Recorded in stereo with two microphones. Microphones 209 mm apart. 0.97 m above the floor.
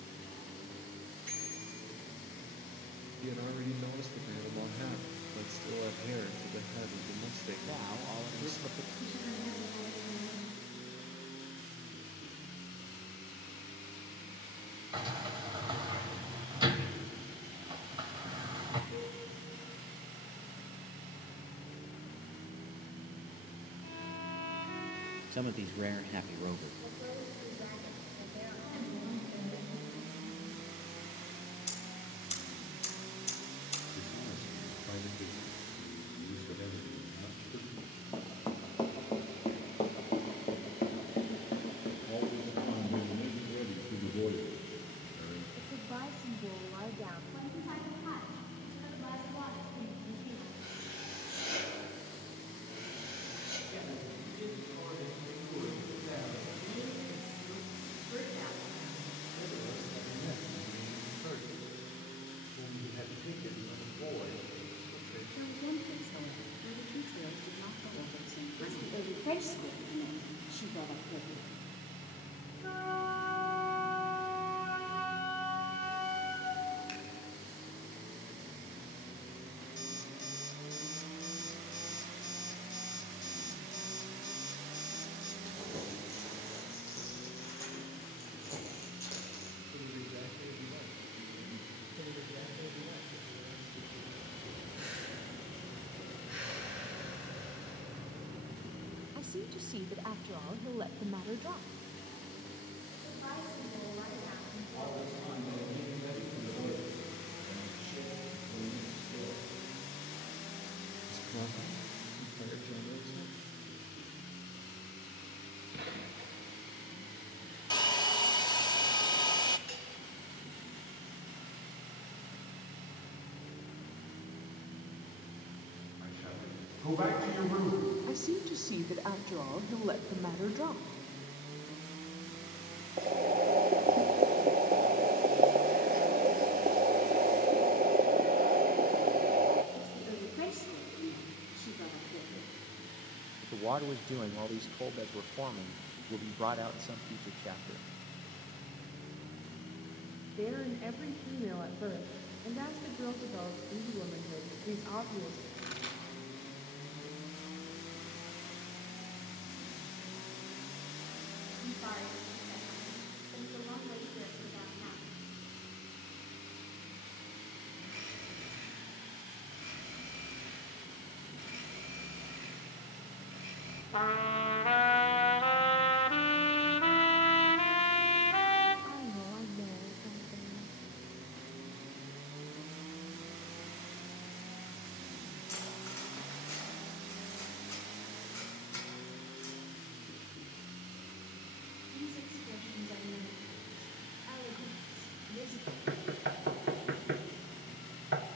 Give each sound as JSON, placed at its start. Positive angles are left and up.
{"t": 1.3, "sound": "a bicycle bell", "side_deg": 5, "distance_m": 7.5}
{"t": 3.2, "sound": "a man speaking", "side_deg": -50, "distance_m": 1.0}
{"t": 7.6, "sound": "a man speaking", "side_deg": -20, "distance_m": 0.7}
{"t": 8.9, "sound": "a woman speaking", "side_deg": 60, "distance_m": 8.5}
{"t": 14.9, "sound": "a sliding door", "side_deg": -20, "distance_m": 1.4}
{"t": 18.9, "sound": "a cowbell", "side_deg": 70, "distance_m": 6.5}
{"t": 23.8, "sound": "a violin", "side_deg": 80, "distance_m": 2.0}
{"t": 25.3, "sound": "a man speaking", "side_deg": -40, "distance_m": 0.6}
{"t": 26.8, "sound": "a woman speaking", "side_deg": -45, "distance_m": 4.0}
{"t": 28.6, "sound": "a woman speaking", "side_deg": 50, "distance_m": 6.0}
{"t": 31.7, "sound": "ticking", "side_deg": 30, "distance_m": 3.5}
{"t": 33.9, "sound": "a man speaking", "side_deg": 75, "distance_m": 2.5}
{"t": 37.8, "sound": "running footsteps", "side_deg": 10, "distance_m": 3.0}
{"t": 42.1, "sound": "a man speaking", "side_deg": 40, "distance_m": 1.7}
{"t": 45.5, "sound": "a woman speaking", "side_deg": -5, "distance_m": 1.0}
{"t": 47.3, "sound": "a woman speaking", "side_deg": 15, "distance_m": 8.0}
{"t": 50.6, "sound": "writing", "side_deg": 50, "distance_m": 5.5}
{"t": 53.7, "sound": "a man speaking", "side_deg": 70, "distance_m": 8.0}
{"t": 56.6, "sound": "a woman speaking", "side_deg": 65, "distance_m": 6.5}
{"t": 59.4, "sound": "a man speaking", "side_deg": 70, "distance_m": 4.0}
{"t": 65.3, "sound": "a woman speaking", "side_deg": 65, "distance_m": 2.0}
{"t": 68.6, "sound": "a woman speaking", "side_deg": 30, "distance_m": 2.5}
{"t": 72.6, "sound": "a flute", "side_deg": 10, "distance_m": 3.0}
{"t": 76.9, "sound": "scissors", "side_deg": 25, "distance_m": 3.0}
{"t": 79.8, "sound": "an alarm clock", "side_deg": 65, "distance_m": 2.0}
{"t": 85.4, "sound": "crumpling", "side_deg": 15, "distance_m": 9.0}
{"t": 89.6, "sound": "a man speaking", "side_deg": -65, "distance_m": 1.7}
{"t": 91.9, "sound": "a man speaking", "side_deg": -35, "distance_m": 3.0}
{"t": 93.7, "sound": "breathing", "side_deg": -5, "distance_m": 5.0}
{"t": 99.2, "sound": "a woman speaking", "side_deg": -20, "distance_m": 0.8}
{"t": 102.9, "sound": "a woman speaking", "side_deg": 45, "distance_m": 8.5}
{"t": 104.7, "sound": "a man speaking", "side_deg": 25, "distance_m": 8.0}
{"t": 111.1, "sound": "a man speaking", "side_deg": 55, "distance_m": 1.5}
{"t": 115.7, "sound": "a gunshot", "side_deg": -55, "distance_m": 1.2}
{"t": 117.7, "sound": "a hair dryer", "side_deg": 20, "distance_m": 0.6}
{"t": 119.7, "sound": "a bell", "side_deg": -55, "distance_m": 3.5}
{"t": 126.0, "sound": "a man speaking", "side_deg": -20, "distance_m": 6.0}
{"t": 128.1, "sound": "a woman speaking", "side_deg": -20, "distance_m": 1.1}
{"t": 133.0, "sound": "boiling", "side_deg": -45, "distance_m": 0.6}
{"t": 139.7, "sound": "a woman speaking", "side_deg": 65, "distance_m": 2.0}
{"t": 143.4, "sound": "a man speaking", "side_deg": -20, "distance_m": 0.5}
{"t": 150.4, "sound": "a woman speaking", "side_deg": 0, "distance_m": 1.1}
{"t": 155.5, "sound": "a pop", "side_deg": -60, "distance_m": 3.0}
{"t": 161.6, "sound": "a woman speaking", "side_deg": 5, "distance_m": 6.0}
{"t": 167.8, "sound": "a blender", "side_deg": -75, "distance_m": 2.5}
{"t": 173.9, "sound": "a trumpet", "side_deg": 30, "distance_m": 0.9}
{"t": 178.8, "sound": "a woman speaking", "side_deg": 5, "distance_m": 0.6}
{"t": 185.5, "sound": "cutlery clinking", "side_deg": 10, "distance_m": 7.0}
{"t": 191.9, "sound": "a woman speaking", "side_deg": -5, "distance_m": 3.5}
{"t": 195.7, "sound": "knocking", "side_deg": -60, "distance_m": 0.6}